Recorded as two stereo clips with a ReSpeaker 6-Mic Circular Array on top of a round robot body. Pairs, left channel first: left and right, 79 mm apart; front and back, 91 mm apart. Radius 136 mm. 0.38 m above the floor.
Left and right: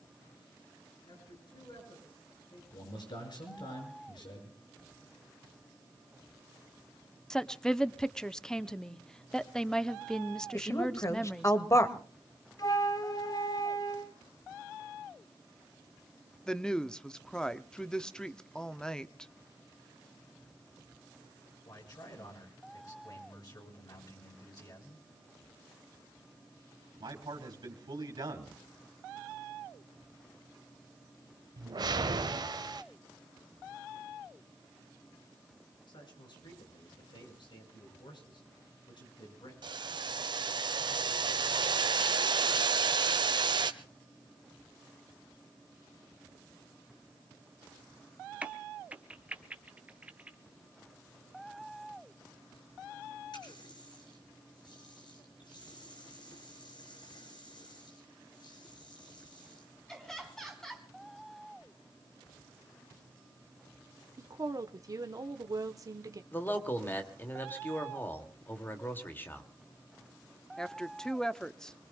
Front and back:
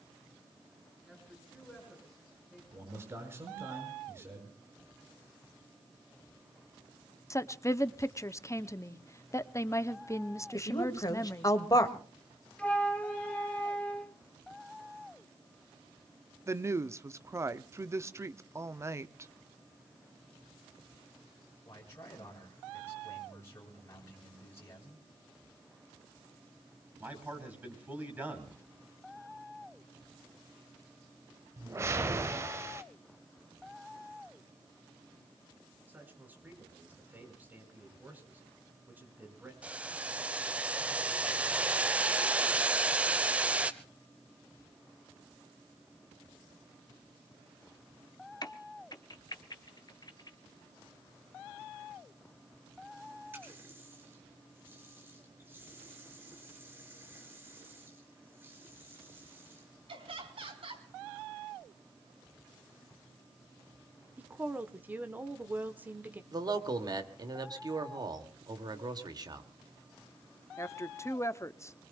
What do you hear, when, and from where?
1.1 s a woman speaking: 85° left, 6 m
2.7 s a man speaking: 115° left, 6.5 m
7.3 s a woman speaking: 15° left, 1.0 m
10.5 s a woman speaking: 45° left, 2.5 m
12.6 s a flute: 70° left, 1.8 m
16.5 s a woman speaking: 160° left, 0.8 m
21.6 s a man speaking: 60° left, 4 m
27.0 s a man speaking: 110° right, 3.5 m
31.6 s a whoosh: 120° right, 1.1 m
35.9 s a man speaking: 110° left, 5.5 m
39.6 s boiling: 105° right, 1.1 m
48.4 s a crack: 20° right, 1.4 m
53.3 s a running tap: 115° left, 6.5 m
59.9 s laughter: 175° left, 5 m
64.2 s a woman speaking: 115° right, 1.3 m
66.3 s a man speaking: 150° left, 2.5 m
70.6 s a woman speaking: 15° left, 0.9 m